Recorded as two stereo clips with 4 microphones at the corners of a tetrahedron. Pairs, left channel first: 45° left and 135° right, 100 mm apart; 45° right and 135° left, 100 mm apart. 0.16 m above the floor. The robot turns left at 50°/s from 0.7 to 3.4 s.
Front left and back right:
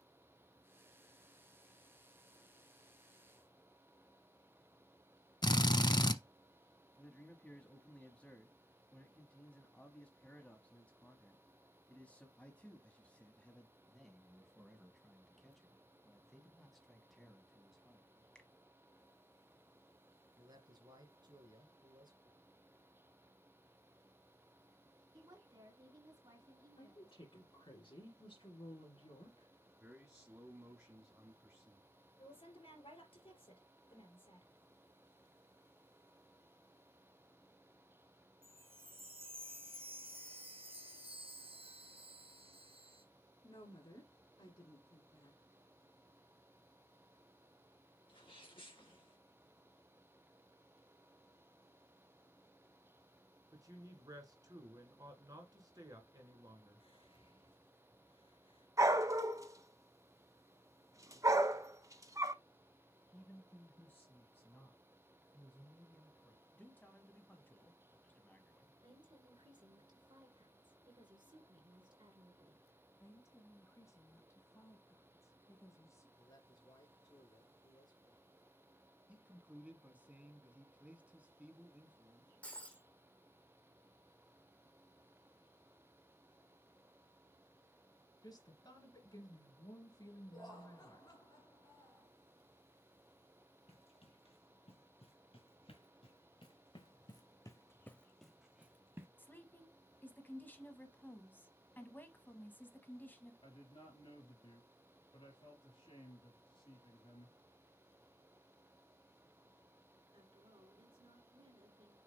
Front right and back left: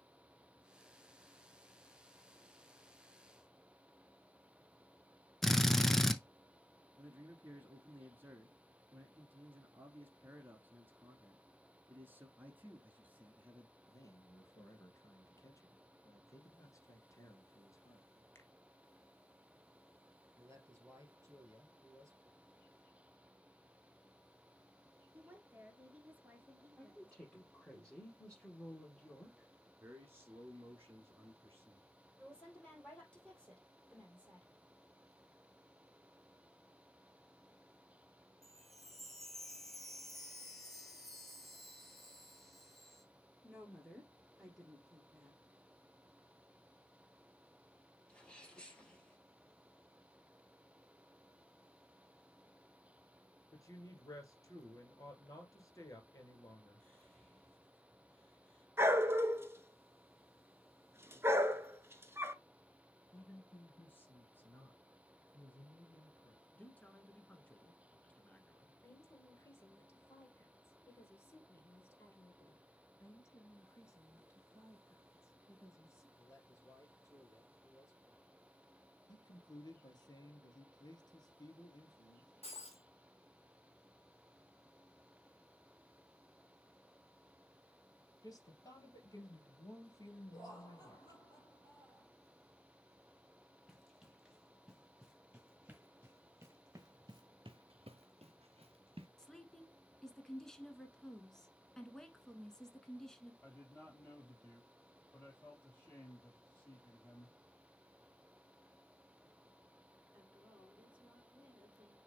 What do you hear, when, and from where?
5.4 s a drill: 40° left, 0.6 m
6.9 s a man speaking: 105° left, 1.0 m
12.4 s a man speaking: 100° left, 1.1 m
13.9 s a man speaking: 45° right, 1.6 m
18.4 s a finger snap: 25° right, 1.2 m
20.4 s a man speaking: 170° right, 2.5 m
25.1 s a woman speaking: 160° right, 1.7 m
26.8 s a woman speaking: 35° left, 2.5 m
29.8 s a man speaking: straight behind, 1.3 m
32.2 s a woman speaking: 35° left, 3.5 m
38.4 s a chime: 135° right, 1.3 m
43.4 s a woman speaking: 50° left, 1.8 m
48.1 s a sneeze: 35° left, 2.5 m
53.5 s a woman speaking: 95° right, 2 m
56.8 s whispering: 35° left, 3.5 m
58.8 s a dog barking: 175° right, 0.6 m
63.1 s a man speaking: straight ahead, 1.6 m
66.5 s a man speaking: straight ahead, 1.1 m
68.8 s a woman speaking: 105° right, 2.5 m
73.0 s a woman speaking: straight ahead, 2 m
76.2 s a man speaking: 10° left, 3 m
79.1 s a man speaking: 65° right, 1.4 m
82.4 s breaking glass: 30° right, 1.6 m
88.2 s a woman speaking: 5° left, 3 m
90.3 s laughter: 5° left, 3.5 m
93.7 s running footsteps: 45° left, 3.5 m; by 99.1 s 160° left, 1.3 m
99.2 s a woman speaking: 30° left, 1.0 m
103.4 s a man speaking: 25° left, 3.5 m
110.1 s a woman speaking: 150° right, 2.5 m